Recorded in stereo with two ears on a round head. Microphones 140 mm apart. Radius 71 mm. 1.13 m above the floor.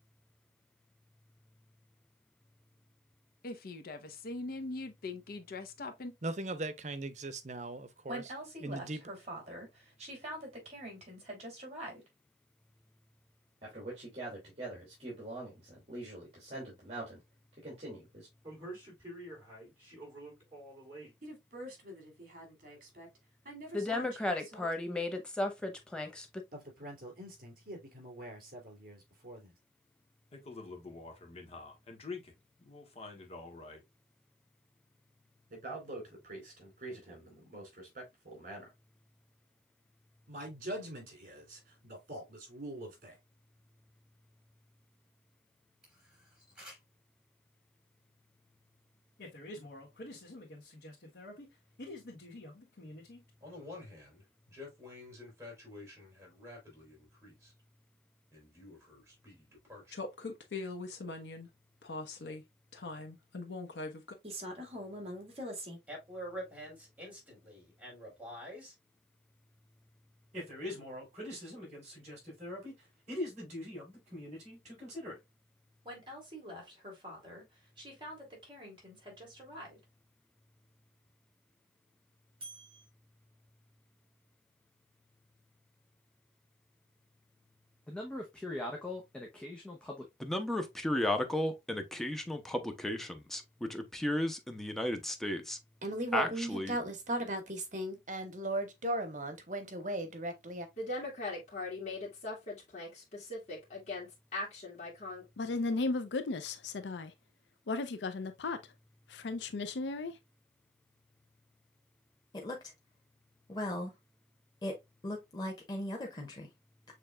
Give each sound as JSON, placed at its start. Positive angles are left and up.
{"t": 3.4, "sound": "a woman speaking", "side_deg": 65, "distance_m": 1.0}
{"t": 6.2, "sound": "a man speaking", "side_deg": -45, "distance_m": 0.6}
{"t": 8.1, "sound": "a woman speaking", "side_deg": -45, "distance_m": 3.0}
{"t": 13.6, "sound": "a man speaking", "side_deg": -40, "distance_m": 2.5}
{"t": 18.4, "sound": "a man speaking", "side_deg": -25, "distance_m": 4.5}
{"t": 21.2, "sound": "a woman speaking", "side_deg": -55, "distance_m": 2.5}
{"t": 23.7, "sound": "a woman speaking", "side_deg": 5, "distance_m": 0.8}
{"t": 26.5, "sound": "a man speaking", "side_deg": -60, "distance_m": 3.0}
{"t": 30.3, "sound": "a man speaking", "side_deg": 40, "distance_m": 1.4}
{"t": 35.5, "sound": "a man speaking", "side_deg": -55, "distance_m": 4.0}
{"t": 40.3, "sound": "a man speaking", "side_deg": -55, "distance_m": 3.0}
{"t": 45.8, "sound": "a camera shutter", "side_deg": -5, "distance_m": 3.5}
{"t": 49.2, "sound": "a man speaking", "side_deg": 75, "distance_m": 1.8}
{"t": 53.4, "sound": "a man speaking", "side_deg": -20, "distance_m": 4.0}
{"t": 59.9, "sound": "a woman speaking", "side_deg": 75, "distance_m": 1.0}
{"t": 64.2, "sound": "a woman speaking", "side_deg": -40, "distance_m": 2.0}
{"t": 65.9, "sound": "a man speaking", "side_deg": -10, "distance_m": 3.5}
{"t": 70.3, "sound": "a man speaking", "side_deg": -45, "distance_m": 4.0}
{"t": 75.8, "sound": "a woman speaking", "side_deg": -30, "distance_m": 3.0}
{"t": 82.4, "sound": "a bell", "side_deg": -35, "distance_m": 3.0}
{"t": 87.9, "sound": "a man speaking", "side_deg": 5, "distance_m": 0.9}
{"t": 90.2, "sound": "a man speaking", "side_deg": 5, "distance_m": 0.7}
{"t": 95.8, "sound": "a woman speaking", "side_deg": -50, "distance_m": 1.7}
{"t": 98.1, "sound": "a woman speaking", "side_deg": -50, "distance_m": 1.0}
{"t": 100.8, "sound": "a woman speaking", "side_deg": 50, "distance_m": 2.0}
{"t": 105.4, "sound": "a woman speaking", "side_deg": 85, "distance_m": 0.6}
{"t": 112.3, "sound": "a woman speaking", "side_deg": 25, "distance_m": 1.1}